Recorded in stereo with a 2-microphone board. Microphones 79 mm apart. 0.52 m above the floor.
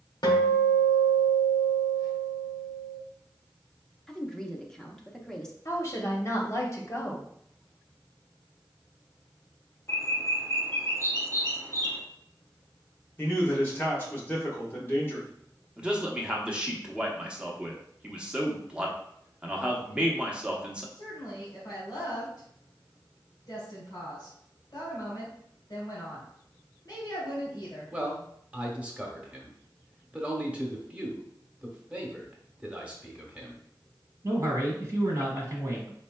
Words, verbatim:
Having greeted the Count with a grace, how should I not like to go? He knew that his task was difficult and dangerous. Just let me have the sheet to wipe myself with. He was so bloody, and I'll have made myself in some... Certainly, if I loved... Destin paused, thought a moment, then went on. Maybe I wouldn't either. Well, I discovered him. But only to the few, the favored, did I speak of him. No hurry, if you were not, I can wait.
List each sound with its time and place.
0.2 s a guitar: 60° left (ahead or behind), 0.9 m
4.1 s a woman speaking: 5° left (ahead or behind), 0.7 m
5.7 s a woman speaking: 40° left (ahead or behind), 0.9 m
9.9 s a bird: 35° left (ahead or behind), 0.8 m
13.2 s a man speaking: 25° left (ahead or behind), 1.5 m
15.8 s a man speaking: 15° right (ahead or behind), 0.8 m
20.9 s a woman speaking: 55° left (ahead or behind), 2 m
27.9 s a man speaking: 15° right (ahead or behind), 1.0 m
34.2 s a man speaking: 40° right (ahead or behind), 1.2 m